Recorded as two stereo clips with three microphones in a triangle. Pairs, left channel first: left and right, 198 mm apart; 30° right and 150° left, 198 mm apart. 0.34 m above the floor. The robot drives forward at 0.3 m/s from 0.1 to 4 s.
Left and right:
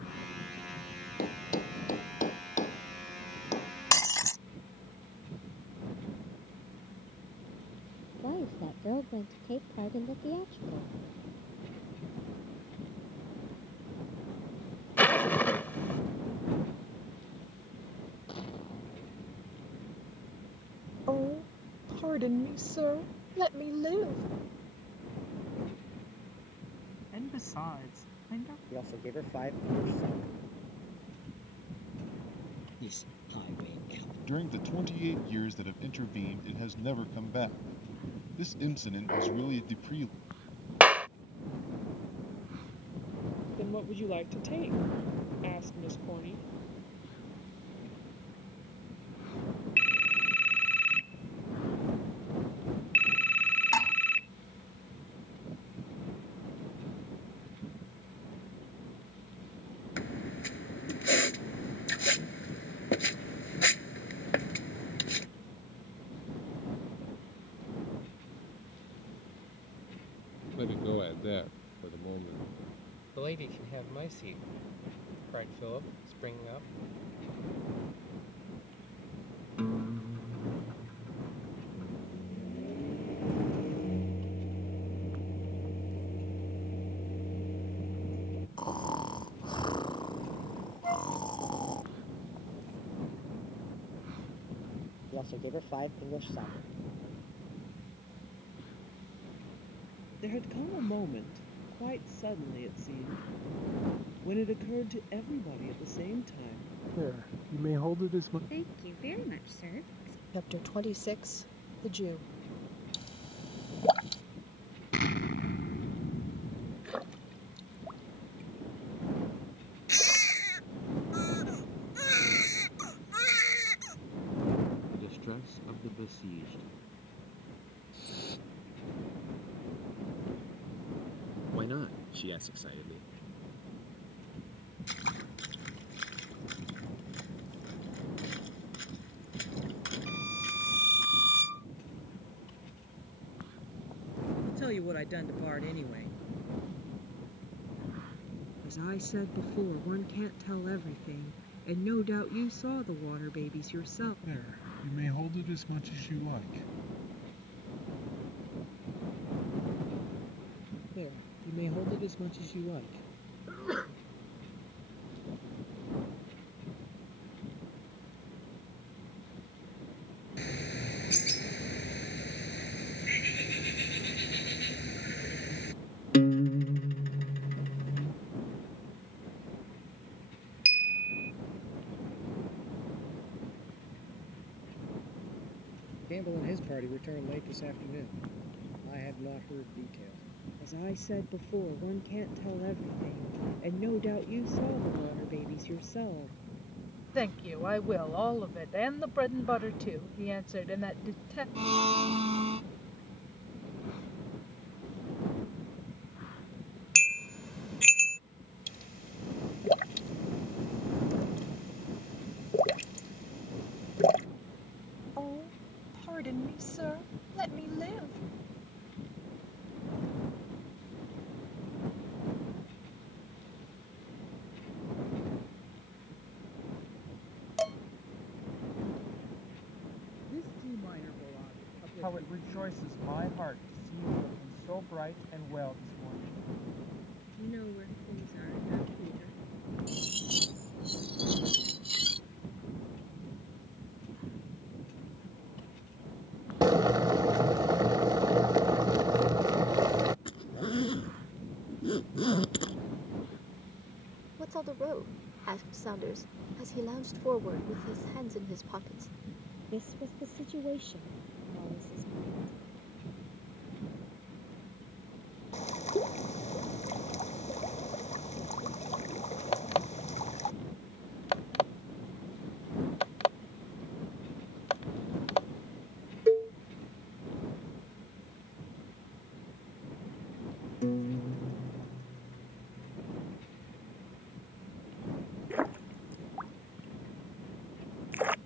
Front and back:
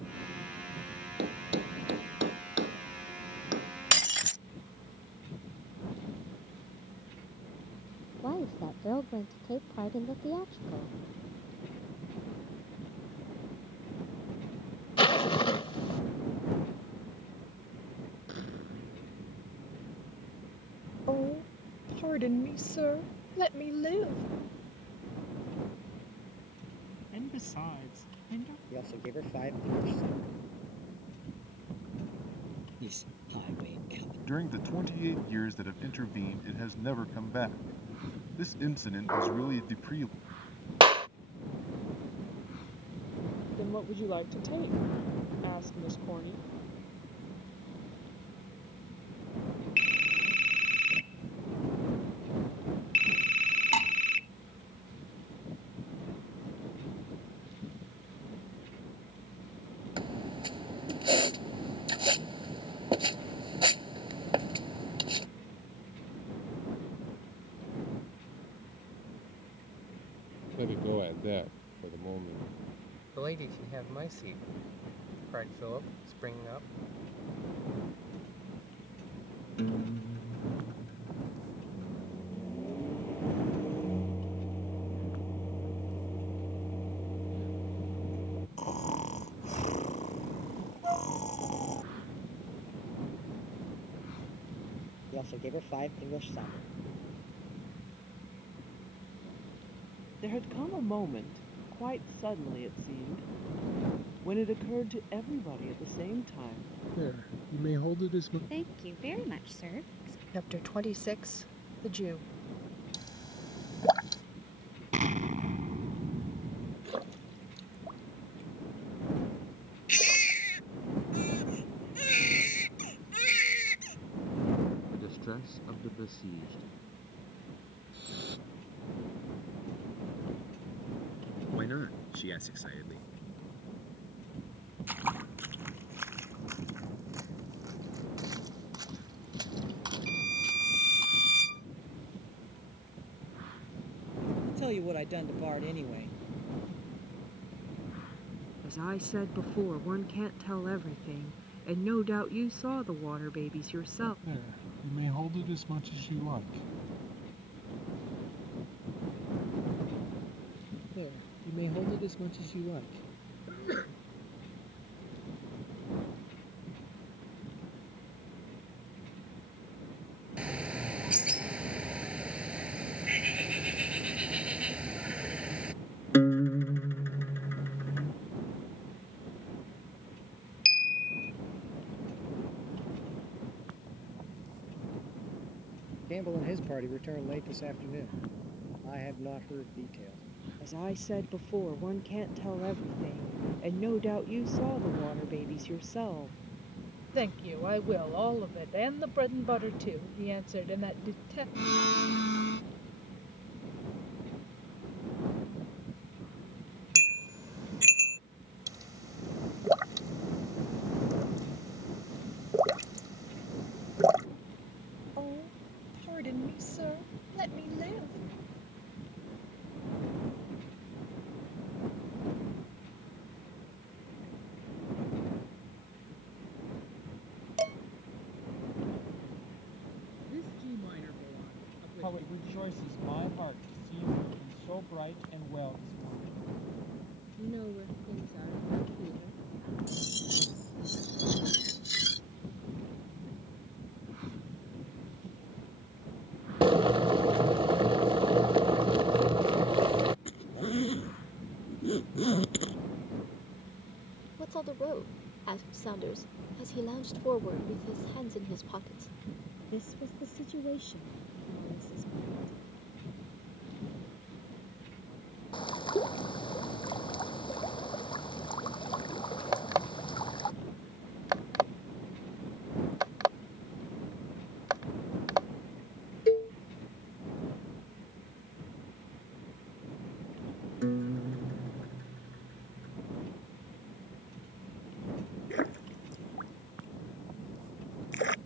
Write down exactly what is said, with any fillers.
Why is that girl going to take part in the theatrical? Oh, pardon me, sir. Let me live. And besides, I know. We also gave her five English songs. This highway cap. During the twenty-eight years that have intervened, it has never come back. This incident is really the prelude. Then what would you like to take? Asked Miss Corny. Let it go at that for the moment. The lady should have my seat, cried Philip, springing up. He also gave her five English songs. There had come a moment, quite suddenly it seemed, when it occurred to everybody at the same time. There, you may hold it as much. Thank you very much, sir. Chapter twenty-six, The Jew. The distress of the besieged. Why not? She asked excitedly. I'll tell you what I done to Bart anyway. As I said before, one can't tell everything, and no doubt you saw the water babies yourself. There, you may hold it as much as you like. There, you may hold it as much as you like. Campbell and his party returned late this afternoon. I have not heard details. As I said before, one can't tell everything, and no doubt you saw the water babies yourself. Thank you, I will, all of it, and the bread and butter too, he answered in that detest... Oh, pardon me, sir. Let me live. How it rejoices my heart to see you looking so bright and well this morning. You know where things are now, Peter. What's on the road? Asked Saunders, as he lounged forward with his hands in his pockets. This was the situation, Alice's mind.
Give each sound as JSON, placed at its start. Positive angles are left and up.
{"t": 1.2, "sound": "a thud", "azimuth_deg": 125}
{"t": 3.9, "sound": "breaking glass", "azimuth_deg": 160}
{"t": 8.2, "sound": "a woman speaking", "azimuth_deg": 40}
{"t": 15.0, "sound": "a zipper", "azimuth_deg": 15}
{"t": 18.3, "sound": "an explosion", "azimuth_deg": 155}
{"t": 21.1, "sound": "a woman speaking", "azimuth_deg": -35}
{"t": 27.1, "sound": "a woman speaking", "azimuth_deg": 15}
{"t": 28.7, "sound": "a man speaking", "azimuth_deg": 15}
{"t": 32.8, "sound": "a man speaking", "azimuth_deg": 115}
{"t": 34.3, "sound": "a man speaking", "azimuth_deg": 45}
{"t": 39.1, "sound": "a clunk", "azimuth_deg": 45}
{"t": 40.8, "sound": "a clap", "azimuth_deg": -165}
{"t": 43.6, "sound": "a woman speaking", "azimuth_deg": 40}
{"t": 49.8, "sound": "a phone ringing", "azimuth_deg": 170}
{"t": 53.7, "sound": "dishes clattering", "azimuth_deg": 20}
{"t": 60.0, "sound": "a squeak", "azimuth_deg": 85}
{"t": 70.6, "sound": "a man speaking", "azimuth_deg": 110}
{"t": 73.2, "sound": "a man speaking", "azimuth_deg": 90}
{"t": 79.6, "sound": "a guitar", "azimuth_deg": -5}
{"t": 81.8, "sound": "a microwave", "azimuth_deg": 50}
{"t": 88.6, "sound": "snoring", "azimuth_deg": 25}
{"t": 90.8, "sound": "a flute", "azimuth_deg": 90}
{"t": 95.1, "sound": "a man speaking", "azimuth_deg": 25}
{"t": 100.2, "sound": "a woman speaking", "azimuth_deg": 50}
{"t": 107.0, "sound": "a man speaking", "azimuth_deg": -10}
{"t": 108.5, "sound": "a woman speaking", "azimuth_deg": 60}
{"t": 110.3, "sound": "a woman speaking", "azimuth_deg": 50}
{"t": 112.9, "sound": "a pop", "azimuth_deg": 35}
{"t": 114.9, "sound": "an explosion", "azimuth_deg": 105}
{"t": 116.8, "sound": "a splash", "azimuth_deg": -170}
{"t": 119.9, "sound": "a baby crying", "azimuth_deg": 15}
{"t": 124.9, "sound": "a man speaking", "azimuth_deg": 35}
{"t": 127.9, "sound": "dripping", "azimuth_deg": 125}
{"t": 131.6, "sound": "a man speaking", "azimuth_deg": -25}
{"t": 134.9, "sound": "footsteps", "azimuth_deg": 70}
{"t": 140.1, "sound": "a violin", "azimuth_deg": -165}
{"t": 144.5, "sound": "a man speaking", "azimuth_deg": 95}
{"t": 148.6, "sound": "a woman speaking", "azimuth_deg": 65}
{"t": 154.2, "sound": "a man speaking", "azimuth_deg": 95}
{"t": 160.9, "sound": "a man speaking", "azimuth_deg": 30}
{"t": 163.5, "sound": "a sneeze", "azimuth_deg": -5}
{"t": 170.4, "sound": "a bird", "azimuth_deg": 65}
{"t": 176.1, "sound": "a guitar", "azimuth_deg": 45}
{"t": 180.7, "sound": "a clink", "azimuth_deg": -65}
{"t": 186.1, "sound": "a man speaking", "azimuth_deg": 55}
{"t": 190.6, "sound": "a woman speaking", "azimuth_deg": 60}
{"t": 197.2, "sound": "a woman speaking", "azimuth_deg": 170}
{"t": 201.6, "sound": "a blender", "azimuth_deg": -30}
{"t": 206.9, "sound": "a bell", "azimuth_deg": 175}
{"t": 208.7, "sound": "a pop", "azimuth_deg": 85}
{"t": 215.2, "sound": "a woman speaking", "azimuth_deg": 175}
{"t": 227.6, "sound": "dishes clattering", "azimuth_deg": 180}
{"t": 230.3, "sound": "a woman speaking", "azimuth_deg": 165}
{"t": 232.0, "sound": "a woman speaking", "azimuth_deg": 15}
{"t": 237.4, "sound": "a woman speaking", "azimuth_deg": 85}
{"t": 239.9, "sound": "cutlery clinking", "azimuth_deg": -30}
{"t": 246.6, "sound": "boiling", "azimuth_deg": -150}
{"t": 250.2, "sound": "a zipper", "azimuth_deg": 25}
{"t": 254.4, "sound": "a woman speaking", "azimuth_deg": -35}
{"t": 259.7, "sound": "a woman speaking", "azimuth_deg": -25}
{"t": 265.5, "sound": "a bird", "azimuth_deg": 35}
{"t": 269.5, "sound": "an alarm clock", "azimuth_deg": 100}
{"t": 276.3, "sound": "a cowbell", "azimuth_deg": -15}
{"t": 280.8, "sound": "a guitar", "azimuth_deg": 140}
{"t": 285.5, "sound": "a splash", "azimuth_deg": -10}